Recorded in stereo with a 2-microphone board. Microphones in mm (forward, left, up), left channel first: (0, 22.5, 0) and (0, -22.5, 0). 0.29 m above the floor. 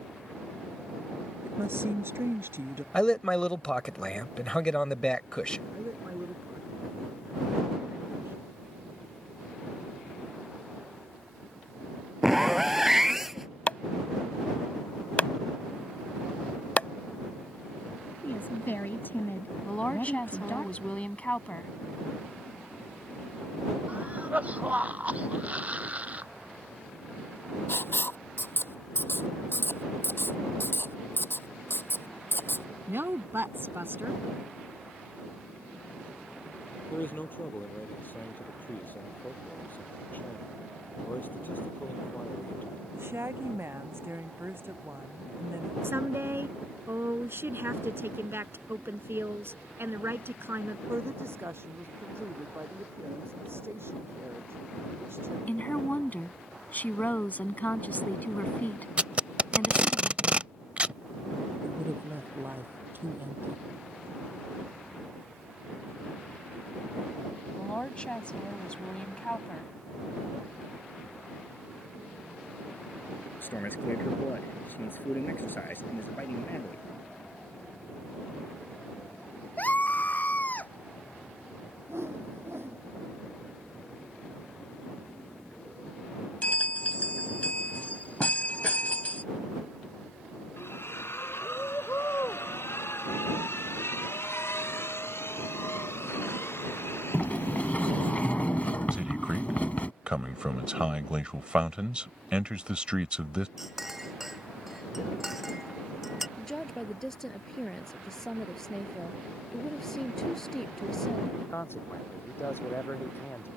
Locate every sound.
1.4 s a woman speaking: 70° right (ahead or behind)
2.9 s a man speaking: 20° left (ahead or behind)
5.7 s a man speaking: 70° right (ahead or behind)
12.2 s a zipper: 10° right (ahead or behind)
13.7 s chopping: 40° left (ahead or behind)
18.2 s a woman speaking: 60° left (ahead or behind)
19.6 s a woman speaking: 35° left (ahead or behind)
23.9 s a cough: 35° right (ahead or behind)
27.7 s writing: 65° left (ahead or behind)
32.9 s a woman speaking: 60° right (ahead or behind)
36.9 s a man speaking: 50° left (ahead or behind)
42.9 s a woman speaking: 70° right (ahead or behind)
45.8 s a woman speaking: 70° right (ahead or behind)
50.9 s a woman speaking: 75° right (ahead or behind)
55.5 s a woman speaking: 45° left (ahead or behind)
59.0 s tape being pulled: 30° right (ahead or behind)
61.6 s a man speaking: 55° right (ahead or behind)
67.6 s a woman speaking: 25° left (ahead or behind)
73.4 s a man speaking: 55° left (ahead or behind)
79.6 s a scream: 40° left (ahead or behind)
81.9 s a whoosh: 85° right
86.4 s a bell: 40° left (ahead or behind)
90.6 s a splash: 75° left (ahead or behind)
97.1 s a sliding door: 40° left (ahead or behind)
98.9 s a man speaking: 25° right (ahead or behind)
103.6 s a clink: 5° right (ahead or behind)
106.4 s a woman speaking: 10° left (ahead or behind)
111.5 s a man speaking: 65° left (ahead or behind)